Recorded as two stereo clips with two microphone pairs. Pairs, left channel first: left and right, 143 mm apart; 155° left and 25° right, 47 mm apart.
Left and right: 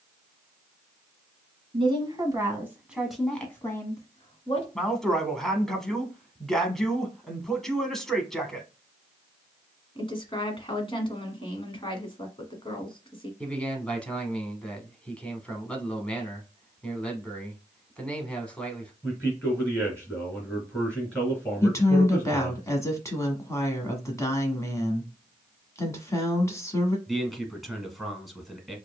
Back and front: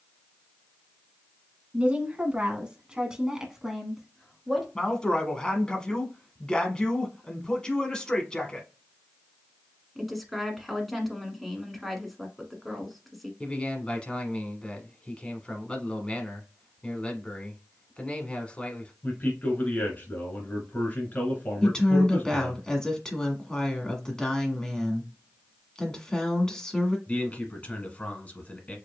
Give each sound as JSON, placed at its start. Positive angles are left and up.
{"t": 1.7, "sound": "a woman speaking", "azimuth_deg": -70, "distance_m": 1.5}
{"t": 4.8, "sound": "a woman speaking", "azimuth_deg": 170, "distance_m": 1.0}
{"t": 9.9, "sound": "a woman speaking", "azimuth_deg": 65, "distance_m": 1.3}
{"t": 13.4, "sound": "a man speaking", "azimuth_deg": 160, "distance_m": 1.1}
{"t": 19.0, "sound": "a man speaking", "azimuth_deg": 160, "distance_m": 1.7}
{"t": 21.6, "sound": "a woman speaking", "azimuth_deg": 110, "distance_m": 1.2}
{"t": 27.1, "sound": "a man speaking", "azimuth_deg": 180, "distance_m": 1.3}